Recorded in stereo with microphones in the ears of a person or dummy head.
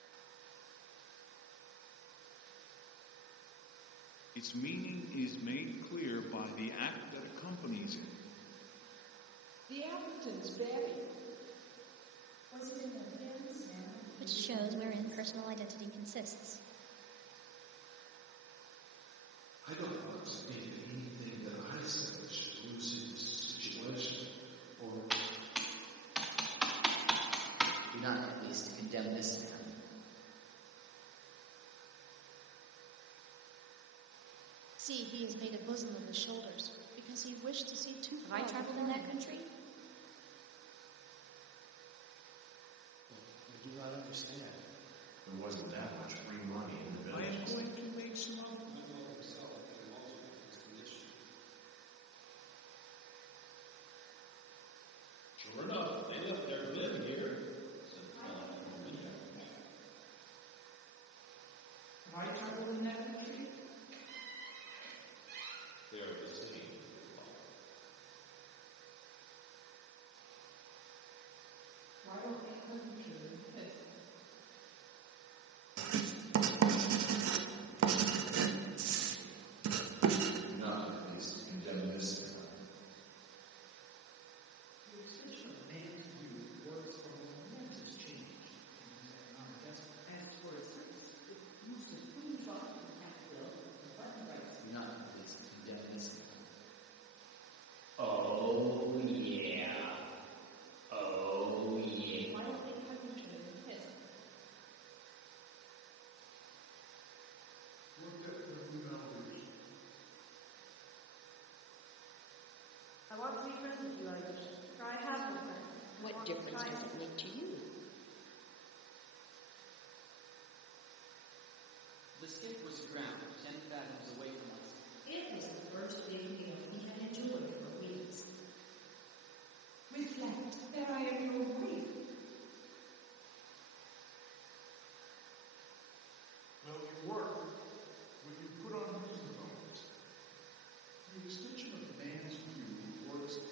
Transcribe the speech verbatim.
Its meaning is made clear by the act that accompanies it. The applicant's Betty. Was it in the hymns now? Which shows wherein personal identity consists. I don't want to state anything that I said should lose in this situation, or... Do not at least condemn this man. See, he has made a bosom of his shoulders, because he wished to see too far. Have I traveled in that country? I do not understand. There wasn't that much free money in the village. I am going to make some up. Sure enough, they left their bed here, said the woman. Have I traveled in that country? They are the same. Why don't they come to this? Not at least to condemn this. I want to be friends with you, Irish, for I have no friends. What difference does it make to you? The skip was drowned ten fathoms away from us. It was the first big meal he had enjoyed for weeks. Reflect that I am your wife. Well, you work when you put on reasonable. The extension of the man's view works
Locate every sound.
4.3 s a man speaking: 45° left (ahead or behind), 0.6 m
9.7 s a woman speaking: 30° right (ahead or behind), 0.9 m
12.5 s a woman speaking: 5° left (ahead or behind), 2.5 m
14.2 s a woman speaking: 55° right (ahead or behind), 0.6 m
19.6 s a man speaking: 40° right (ahead or behind), 1.3 m
25.1 s typing on a keyboard: centre (ahead or behind), 0.7 m
27.9 s a man speaking: 55° right (ahead or behind), 1.0 m
34.8 s a woman speaking: 65° right (ahead or behind), 0.6 m
38.2 s a woman speaking: 60° right (ahead or behind), 0.6 m
43.1 s a man speaking: 20° right (ahead or behind), 0.9 m
45.3 s a man speaking: 70° right (ahead or behind), 1.7 m
47.1 s a man speaking: 75° left (ahead or behind), 0.9 m
48.7 s a man speaking: 30° right (ahead or behind), 3 m
55.4 s a man speaking: 30° left (ahead or behind), 1.6 m
58.1 s a woman speaking: 45° left (ahead or behind), 1.7 m
62.0 s a woman speaking: 20° left (ahead or behind), 3 m
63.9 s a squeak: 55° right (ahead or behind), 1.4 m
65.9 s a man speaking: 40° left (ahead or behind), 1.0 m
72.0 s a woman speaking: 40° right (ahead or behind), 2.0 m
75.8 s writing: 80° right, 0.6 m
80.5 s a man speaking: 40° right (ahead or behind), 3 m
84.8 s a man speaking: 10° right (ahead or behind), 3 m
90.1 s a man speaking: 70° left (ahead or behind), 0.9 m
92.2 s a woman speaking: 10° right (ahead or behind), 1.5 m
94.6 s a man speaking: 75° left (ahead or behind), 0.7 m
98.0 s a man speaking: 45° right (ahead or behind), 1.3 m
102.3 s a woman speaking: 30° right (ahead or behind), 1.3 m
108.0 s a man speaking: 50° left (ahead or behind), 2.5 m
113.1 s a woman speaking: 10° left (ahead or behind), 1.4 m
116.0 s a woman speaking: 30° left (ahead or behind), 0.6 m
122.1 s a man speaking: 25° right (ahead or behind), 1.1 m
125.1 s a woman speaking: 75° left (ahead or behind), 2 m
129.9 s a woman speaking: 60° right (ahead or behind), 2.5 m
136.6 s a woman speaking: 10° left (ahead or behind), 1.3 m
141.1 s a man speaking: 35° right (ahead or behind), 3 m